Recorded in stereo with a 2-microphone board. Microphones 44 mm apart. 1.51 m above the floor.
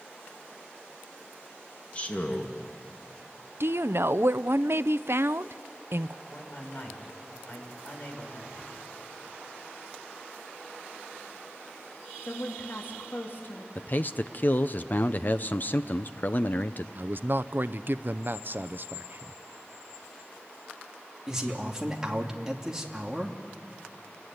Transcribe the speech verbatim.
So... Do you know where one may be found? In Quema Night. I'm unable to... Someone passed close to... The paste that kills is bound to have some symptoms preliminary to... I was not going to give them that satisfaction. Is he often out at this hour?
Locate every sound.
1.9 s a man speaking: 30° left (ahead or behind), 2.5 m
3.6 s a woman speaking: 65° right (ahead or behind), 0.6 m
6.3 s a man speaking: 45° left (ahead or behind), 5.5 m
12.2 s a woman speaking: 50° left (ahead or behind), 3 m
13.8 s a man speaking: 45° left (ahead or behind), 0.6 m
16.9 s a man speaking: 50° right (ahead or behind), 0.6 m
21.3 s a man speaking: 15° right (ahead or behind), 2.5 m